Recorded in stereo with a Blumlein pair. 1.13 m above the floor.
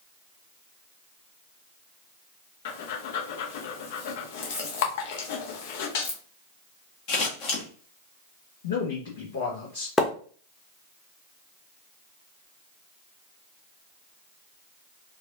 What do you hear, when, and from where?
2.6 s breathing: 55° left, 1.1 m
7.1 s scissors: 45° left, 1.6 m
8.6 s a man speaking: 60° left, 1.3 m
10.0 s a splash: 15° left, 1.2 m